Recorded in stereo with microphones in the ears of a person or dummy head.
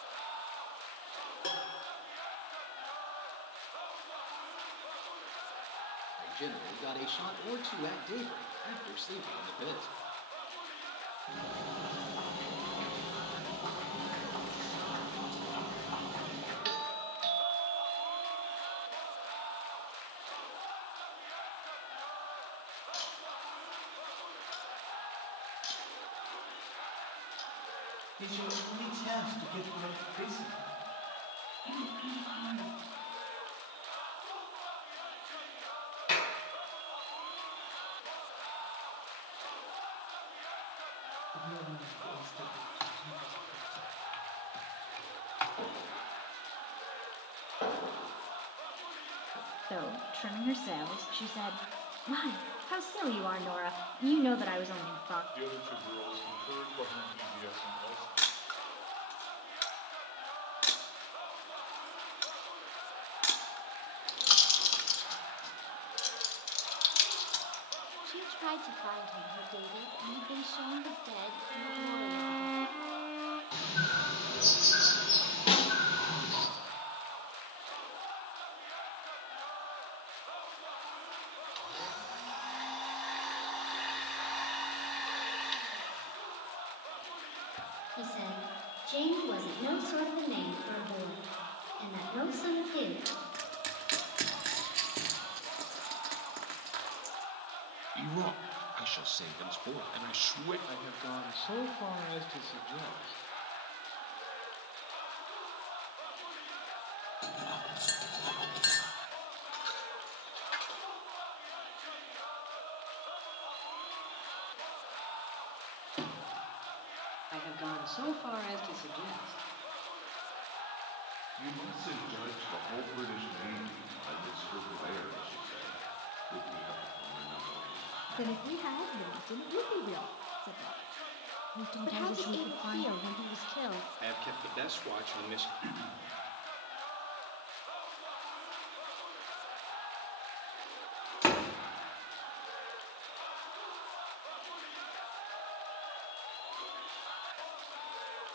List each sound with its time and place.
1.4 s a piano: 70° left (ahead or behind), 2 m
6.2 s a man speaking: 55° left (ahead or behind), 1.0 m
11.3 s boiling: 30° left (ahead or behind), 4 m
16.6 s a doorbell: 45° right (ahead or behind), 0.8 m
22.9 s a camera shutter: 75° left (ahead or behind), 3.5 m
28.2 s a man speaking: 50° left (ahead or behind), 6.5 m
31.6 s throat clearing: 55° left (ahead or behind), 5 m
36.1 s a clap: 45° left (ahead or behind), 4 m
41.3 s a woman speaking: 40° left (ahead or behind), 3 m
42.8 s typing on a keyboard: 10° left (ahead or behind), 0.9 m
45.6 s a clink: 40° left (ahead or behind), 4 m
49.7 s a woman speaking: 5° left (ahead or behind), 0.7 m
55.3 s a man speaking: 45° left (ahead or behind), 1.2 m
58.2 s a camera shutter: 10° left (ahead or behind), 0.9 m
64.1 s a pop: 80° left, 1.1 m
68.1 s a woman speaking: 65° right (ahead or behind), 0.6 m
71.5 s a violin: 5° left (ahead or behind), 0.6 m
73.5 s a bird: 35° left (ahead or behind), 2.5 m
75.5 s a snare drum: 30° left (ahead or behind), 0.6 m
81.5 s a blender: 5° left (ahead or behind), 1.3 m
88.0 s a woman speaking: 60° left (ahead or behind), 3 m
93.0 s crushing: 40° right (ahead or behind), 0.8 m
98.0 s a man speaking: 60° right (ahead or behind), 0.6 m
100.7 s a man speaking: 30° left (ahead or behind), 0.8 m
107.2 s cutlery clinking: 20° left (ahead or behind), 0.5 m
109.5 s a dropped coin: 30° left (ahead or behind), 0.9 m
116.0 s a sliding door: 10° right (ahead or behind), 0.7 m
117.3 s a man speaking: 5° right (ahead or behind), 0.9 m
121.4 s a man speaking: 10° left (ahead or behind), 5 m
128.2 s a woman speaking: 60° left (ahead or behind), 0.6 m
131.9 s a woman speaking: 75° left (ahead or behind), 0.5 m
134.0 s a man speaking: 55° right (ahead or behind), 1.0 m
135.6 s throat clearing: 60° right (ahead or behind), 1.2 m
141.2 s a door slam: 15° left (ahead or behind), 0.9 m